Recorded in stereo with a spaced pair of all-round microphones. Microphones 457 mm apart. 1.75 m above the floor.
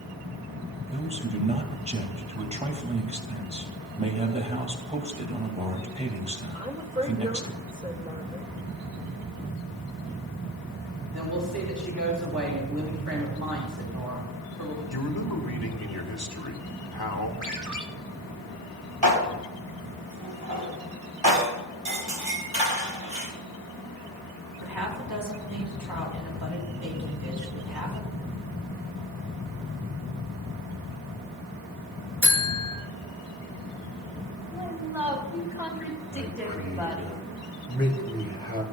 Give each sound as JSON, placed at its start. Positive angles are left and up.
{"t": 0.9, "sound": "a man speaking", "side_deg": -15, "distance_m": 2.5}
{"t": 6.5, "sound": "a woman speaking", "side_deg": -15, "distance_m": 1.5}
{"t": 11.1, "sound": "a woman speaking", "side_deg": -45, "distance_m": 2.5}
{"t": 14.9, "sound": "a man speaking", "side_deg": 55, "distance_m": 1.8}
{"t": 17.4, "sound": "a ringtone", "side_deg": -45, "distance_m": 1.8}
{"t": 19.0, "sound": "dishes clattering", "side_deg": -55, "distance_m": 4.0}
{"t": 24.6, "sound": "a woman speaking", "side_deg": -60, "distance_m": 4.5}
{"t": 32.2, "sound": "a buzzer", "side_deg": -30, "distance_m": 4.0}
{"t": 34.5, "sound": "a woman speaking", "side_deg": -15, "distance_m": 4.5}
{"t": 36.1, "sound": "a man speaking", "side_deg": -20, "distance_m": 3.0}